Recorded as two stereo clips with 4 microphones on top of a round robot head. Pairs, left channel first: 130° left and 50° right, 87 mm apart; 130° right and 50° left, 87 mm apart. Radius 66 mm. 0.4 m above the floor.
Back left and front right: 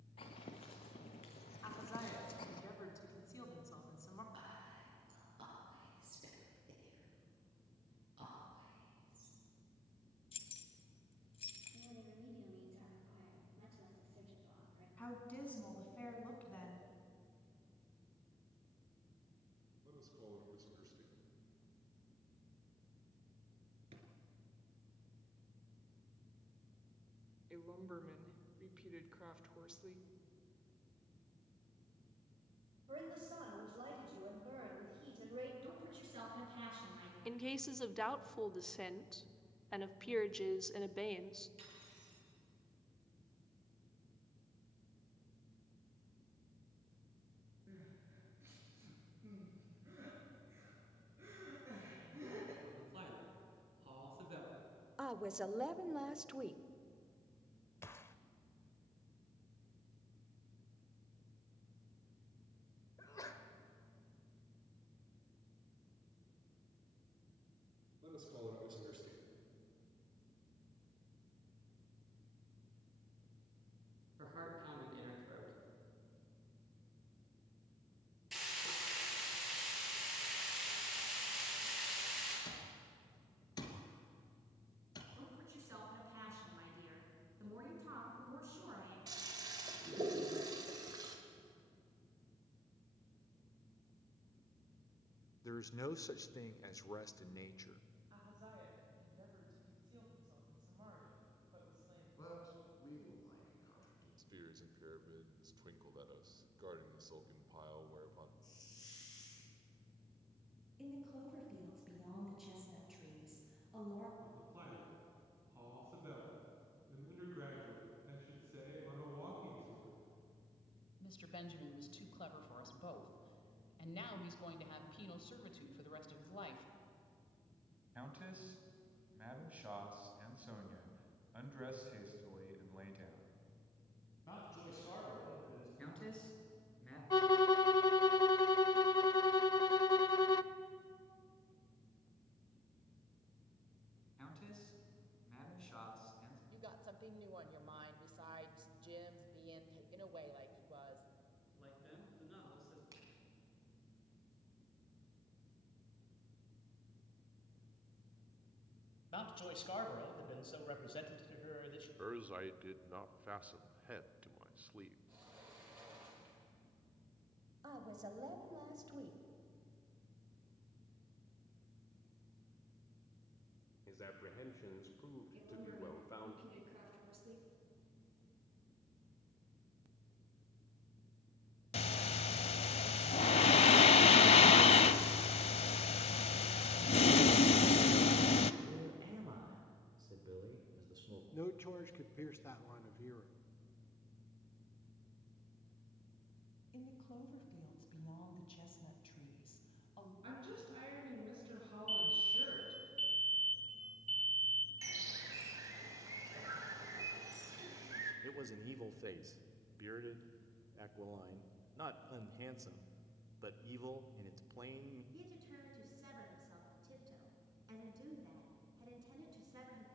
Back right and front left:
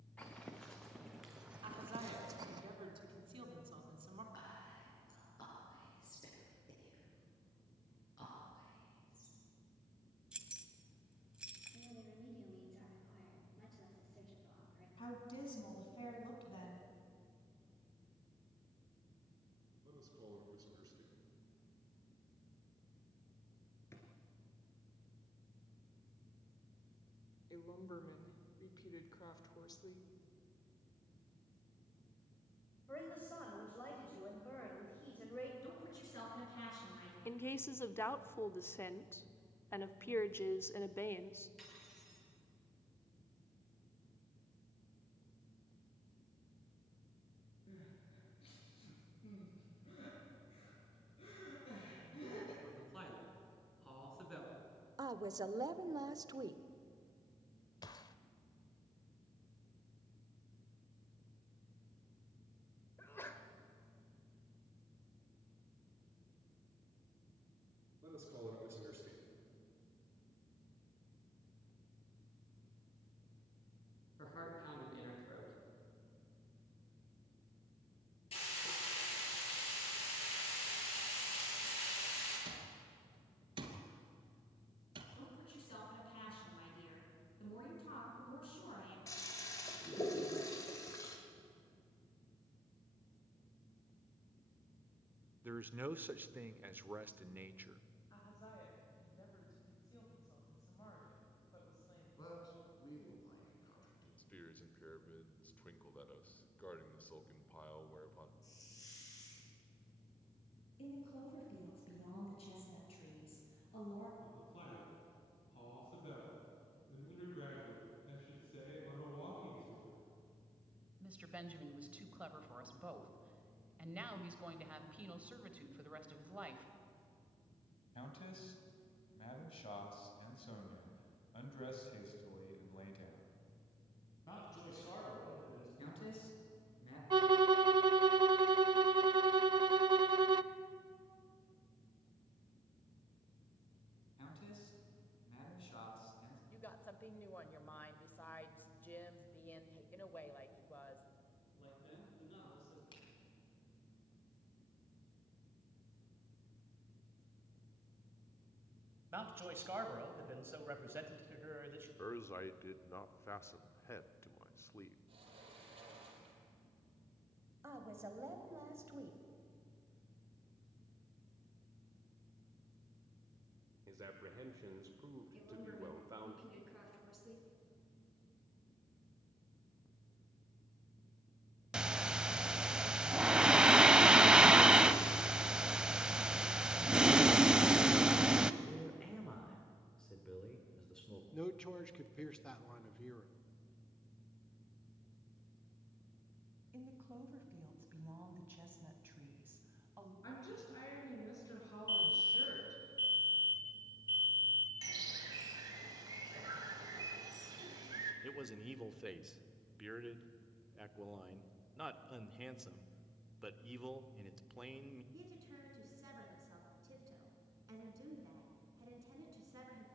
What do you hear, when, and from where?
0.2 s footsteps: 155° left, 3 m; by 2.6 s 90° left, 1.7 m
1.6 s a woman speaking: 75° left, 3.5 m
4.3 s whispering: 75° right, 8 m
10.3 s keys jangling: 130° left, 1.7 m
11.7 s a woman speaking: 45° right, 8 m
15.0 s a woman speaking: 155° right, 4 m
19.8 s a man speaking: straight ahead, 4.5 m
23.9 s a drawer: 65° right, 2.5 m
27.5 s a woman speaking: 125° right, 1.8 m
32.9 s a woman speaking: 60° right, 2.5 m
35.6 s a woman speaking: 80° right, 7.5 m
37.2 s a woman speaking: 150° right, 0.8 m
41.6 s cutlery clinking: 40° right, 6.5 m
47.7 s crying: 115° right, 6.5 m
52.6 s a man speaking: 45° right, 5.5 m
55.0 s a woman speaking: 30° left, 1.1 m
57.8 s a gunshot: 170° right, 0.8 m
63.0 s a sneeze: 170° left, 2 m
68.0 s a man speaking: 15° right, 6.5 m
74.2 s a man speaking: 85° right, 5.5 m
78.3 s frying: 140° right, 10 m
82.5 s an alarm clock: 85° left, 3 m
85.2 s a woman speaking: 110° right, 6.5 m
89.1 s a toilet flushing: 85° right, 2.5 m
95.4 s a man speaking: 110° left, 1.0 m
98.1 s a woman speaking: 85° right, 3 m
102.2 s a man speaking: 175° right, 5 m
104.2 s a man speaking: 60° right, 1.5 m
108.4 s a hiss: straight behind, 4 m
110.8 s a woman speaking: 135° right, 9.5 m
114.2 s a man speaking: 115° right, 5 m
121.0 s a woman speaking: 125° left, 2 m
128.0 s a man speaking: 125° right, 3 m
134.2 s a man speaking: straight behind, 4 m
135.8 s a man speaking: 150° right, 5.5 m
137.1 s a violin: 85° left, 0.6 m
144.2 s a man speaking: 150° right, 4.5 m
146.5 s a woman speaking: 65° right, 1.7 m
151.6 s a man speaking: 140° right, 7.5 m
152.9 s a finger snap: 100° right, 4 m
159.1 s a man speaking: 110° left, 2.5 m
162.0 s a man speaking: 110° right, 0.8 m
165.1 s a sliding door: 20° left, 4.5 m
167.6 s a woman speaking: 10° right, 2.5 m
173.9 s a man speaking: 85° left, 1.3 m
175.3 s a woman speaking: 40° right, 6 m
181.7 s breathing: 130° left, 0.6 m
188.6 s a man speaking: 50° right, 1.8 m
191.3 s a man speaking: 155° left, 1.0 m
196.7 s a woman speaking: 115° left, 3 m
200.2 s a woman speaking: 75° right, 6 m
201.9 s a fire alarm: 150° right, 2.5 m
204.8 s a bird: 5° left, 2 m
208.2 s a man speaking: 35° right, 1.1 m
215.1 s a woman speaking: 5° right, 4.5 m